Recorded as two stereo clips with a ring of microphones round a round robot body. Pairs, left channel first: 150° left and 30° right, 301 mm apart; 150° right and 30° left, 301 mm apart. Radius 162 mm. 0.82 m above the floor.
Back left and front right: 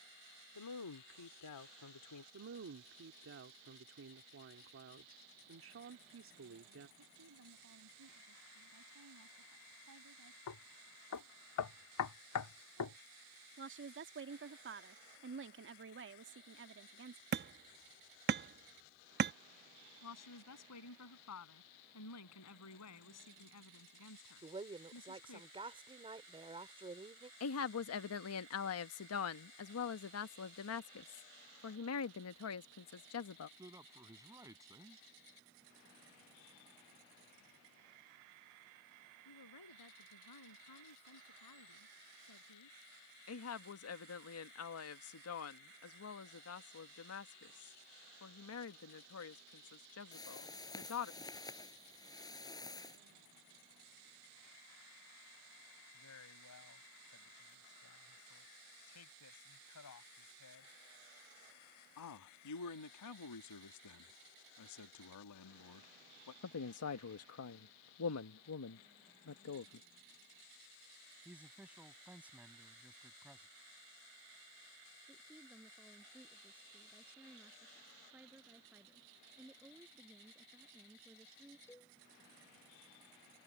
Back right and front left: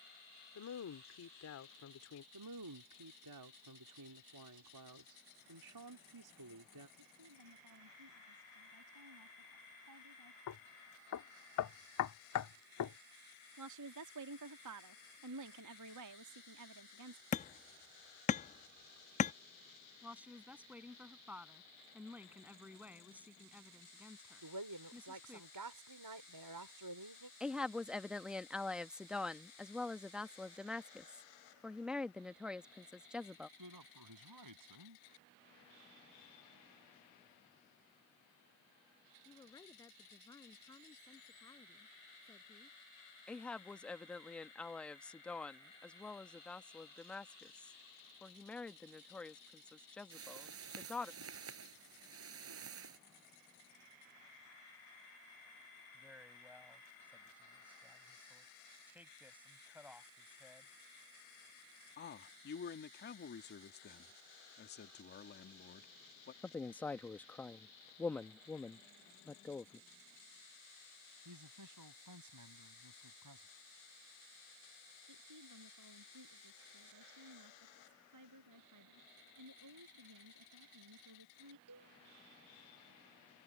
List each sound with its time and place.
0.6 s a woman speaking: 175° left
2.3 s a woman speaking: 15° left
7.0 s a woman speaking: 10° left
10.5 s knocking: straight behind
13.6 s a woman speaking: 20° left
17.3 s hammering: 85° right
20.0 s a woman speaking: 115° left
24.4 s a woman speaking: 40° left
27.4 s a woman speaking: 115° left
33.6 s a man speaking: 50° left
39.2 s a woman speaking: 130° left
43.3 s a woman speaking: 125° left
50.1 s a whoosh: 70° left
55.9 s a man speaking: 115° left
62.0 s a man speaking: 160° left
66.4 s a man speaking: 125° left
71.2 s a man speaking: 55° left
75.1 s a woman speaking: 55° left
81.7 s a cowbell: 70° left